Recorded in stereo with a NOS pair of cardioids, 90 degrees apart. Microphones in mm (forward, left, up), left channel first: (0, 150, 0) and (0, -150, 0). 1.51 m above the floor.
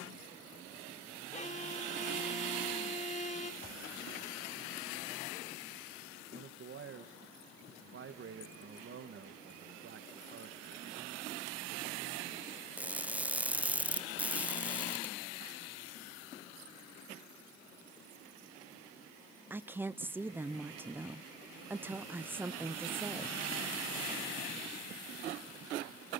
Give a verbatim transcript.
What if the wires vibrated from a low note of the black guitar? I can't see them, Martineau, until I've something to say.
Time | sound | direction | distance
1.3 | a violin | 25° left | 1.5 m
3.6 | a whoosh | 25° left | 7.5 m
6.3 | a man speaking | 45° right | 2 m
12.8 | crushing | 5° right | 0.6 m
19.5 | a woman speaking | 5° right | 0.6 m